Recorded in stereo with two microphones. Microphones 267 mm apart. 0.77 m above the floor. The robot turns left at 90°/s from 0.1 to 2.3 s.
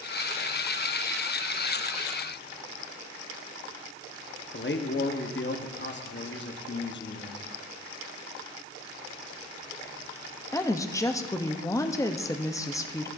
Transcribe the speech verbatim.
The late war revealed the possibilities of being Zulu. That is just what he wanted, said Missus Sweet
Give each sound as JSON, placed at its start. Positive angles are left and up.
{"t": 4.5, "sound": "a man speaking", "side_deg": 45, "distance_m": 0.8}
{"t": 10.5, "sound": "a woman speaking", "side_deg": 10, "distance_m": 0.6}